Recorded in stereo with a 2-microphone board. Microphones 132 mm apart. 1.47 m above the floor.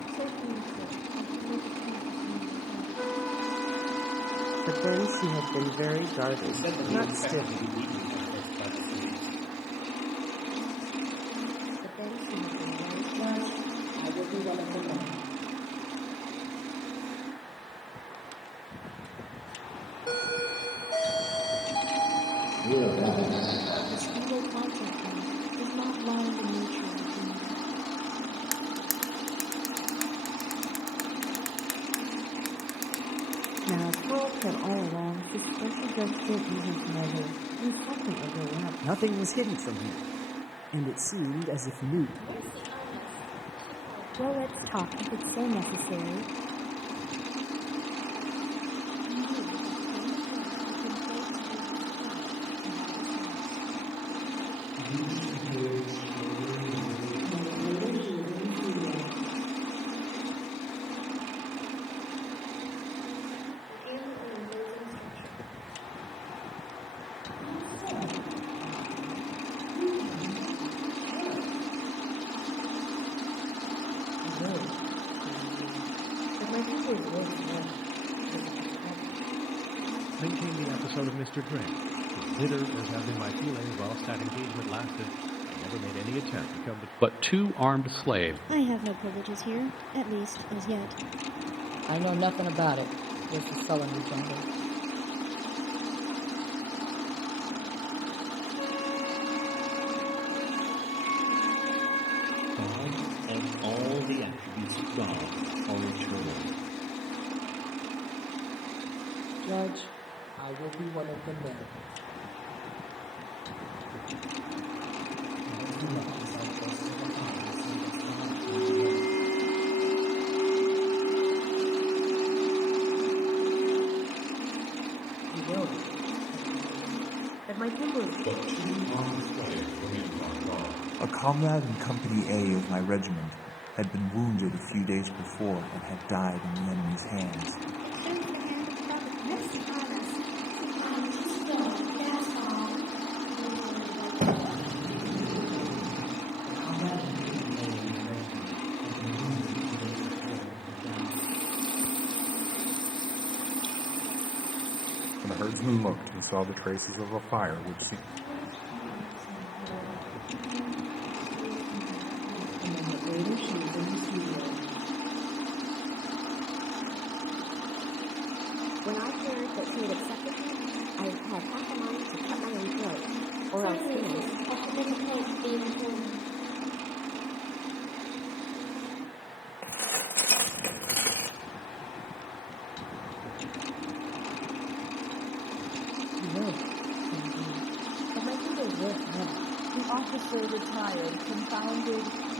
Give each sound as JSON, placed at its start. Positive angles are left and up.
{"t": 0.1, "sound": "a woman speaking", "side_deg": 60, "distance_m": 3.0}
{"t": 3.0, "sound": "a flute", "side_deg": 0, "distance_m": 2.5}
{"t": 4.7, "sound": "a woman speaking", "side_deg": -20, "distance_m": 1.0}
{"t": 6.5, "sound": "a man speaking", "side_deg": 85, "distance_m": 2.5}
{"t": 11.8, "sound": "a woman speaking", "side_deg": 75, "distance_m": 2.0}
{"t": 13.1, "sound": "a woman speaking", "side_deg": -65, "distance_m": 3.0}
{"t": 20.1, "sound": "a doorbell", "side_deg": 35, "distance_m": 3.0}
{"t": 23.9, "sound": "a woman speaking", "side_deg": -60, "distance_m": 2.5}
{"t": 28.5, "sound": "cutlery clinking", "side_deg": 0, "distance_m": 1.2}
{"t": 33.7, "sound": "a woman speaking", "side_deg": -15, "distance_m": 1.7}
{"t": 38.8, "sound": "a man speaking", "side_deg": -20, "distance_m": 0.7}
{"t": 42.2, "sound": "a woman speaking", "side_deg": -40, "distance_m": 5.0}
{"t": 44.2, "sound": "a woman speaking", "side_deg": 15, "distance_m": 1.0}
{"t": 49.1, "sound": "a woman speaking", "side_deg": -75, "distance_m": 2.5}
{"t": 54.8, "sound": "a man speaking", "side_deg": 40, "distance_m": 6.5}
{"t": 57.2, "sound": "a woman speaking", "side_deg": 15, "distance_m": 4.5}
{"t": 63.7, "sound": "a woman speaking", "side_deg": 70, "distance_m": 5.0}
{"t": 67.4, "sound": "a woman speaking", "side_deg": 35, "distance_m": 9.0}
{"t": 74.2, "sound": "a woman speaking", "side_deg": 80, "distance_m": 3.0}
{"t": 80.2, "sound": "a man speaking", "side_deg": -10, "distance_m": 0.7}
{"t": 87.0, "sound": "a man speaking", "side_deg": -10, "distance_m": 0.6}
{"t": 88.5, "sound": "a woman speaking", "side_deg": -65, "distance_m": 0.5}
{"t": 91.9, "sound": "a woman speaking", "side_deg": -40, "distance_m": 0.8}
{"t": 98.6, "sound": "a flute", "side_deg": 60, "distance_m": 2.5}
{"t": 102.6, "sound": "a man speaking", "side_deg": -70, "distance_m": 2.0}
{"t": 109.4, "sound": "a woman speaking", "side_deg": -40, "distance_m": 1.6}
{"t": 115.5, "sound": "a man speaking", "side_deg": 60, "distance_m": 6.5}
{"t": 118.4, "sound": "a violin", "side_deg": 85, "distance_m": 6.0}
{"t": 125.3, "sound": "a woman speaking", "side_deg": 15, "distance_m": 2.5}
{"t": 128.2, "sound": "a man speaking", "side_deg": 70, "distance_m": 7.0}
{"t": 131.0, "sound": "a man speaking", "side_deg": 20, "distance_m": 1.1}
{"t": 137.8, "sound": "a woman speaking", "side_deg": -75, "distance_m": 1.6}
{"t": 139.2, "sound": "a woman speaking", "side_deg": 20, "distance_m": 5.0}
{"t": 140.8, "sound": "a woman speaking", "side_deg": 70, "distance_m": 9.5}
{"t": 144.2, "sound": "a sliding door", "side_deg": -80, "distance_m": 2.0}
{"t": 146.4, "sound": "a man speaking", "side_deg": 5, "distance_m": 7.5}
{"t": 151.1, "sound": "a running tap", "side_deg": -35, "distance_m": 0.8}
{"t": 155.2, "sound": "a man speaking", "side_deg": -15, "distance_m": 1.2}
{"t": 158.1, "sound": "a woman speaking", "side_deg": 90, "distance_m": 9.0}
{"t": 162.6, "sound": "a woman speaking", "side_deg": -80, "distance_m": 3.5}
{"t": 168.8, "sound": "a woman speaking", "side_deg": -20, "distance_m": 1.8}
{"t": 173.6, "sound": "a woman speaking", "side_deg": 45, "distance_m": 4.0}
{"t": 179.6, "sound": "dishes clattering", "side_deg": 15, "distance_m": 1.5}
{"t": 186.2, "sound": "a woman speaking", "side_deg": -20, "distance_m": 1.4}
{"t": 189.7, "sound": "a woman speaking", "side_deg": -30, "distance_m": 1.9}